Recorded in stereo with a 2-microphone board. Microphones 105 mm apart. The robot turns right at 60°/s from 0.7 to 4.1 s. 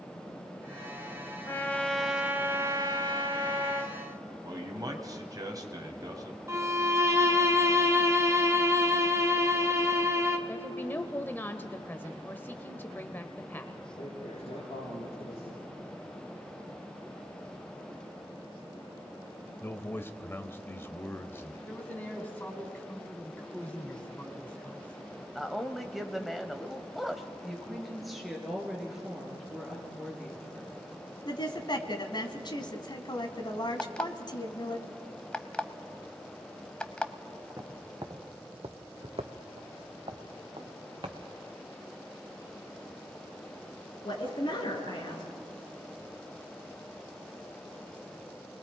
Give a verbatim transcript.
Well, you might suggest that it doesn't. There can be no holding on to the present or seeking to bring back the past. No voice pronounced these words. There was an air of soft comfort and coziness about this house. Uh, only give the man a little push. The acquaintance she had already formed were unworthy of her. The disaffected of Massachusetts had collected a large quantity of millet. What is the matter? I asked.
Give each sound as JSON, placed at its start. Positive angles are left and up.
{"t": 1.4, "sound": "a trumpet", "azimuth_deg": 150, "distance_m": 1.8}
{"t": 4.4, "sound": "a man speaking", "side_deg": -35, "distance_m": 2.5}
{"t": 6.5, "sound": "a violin", "side_deg": -30, "distance_m": 1.4}
{"t": 10.5, "sound": "a woman speaking", "side_deg": 20, "distance_m": 0.9}
{"t": 14.0, "sound": "a man speaking", "side_deg": 65, "distance_m": 7.0}
{"t": 19.6, "sound": "a man speaking", "side_deg": 20, "distance_m": 1.0}
{"t": 21.6, "sound": "a man speaking", "side_deg": 15, "distance_m": 3.0}
{"t": 25.4, "sound": "a man speaking", "side_deg": 0, "distance_m": 1.4}
{"t": 27.4, "sound": "a woman speaking", "side_deg": 0, "distance_m": 5.0}
{"t": 31.2, "sound": "a woman speaking", "side_deg": 45, "distance_m": 1.9}
{"t": 33.8, "sound": "an alarm clock", "side_deg": 10, "distance_m": 0.8}
{"t": 37.5, "sound": "footsteps", "side_deg": -30, "distance_m": 1.8}
{"t": 44.0, "sound": "a woman speaking", "side_deg": 45, "distance_m": 5.0}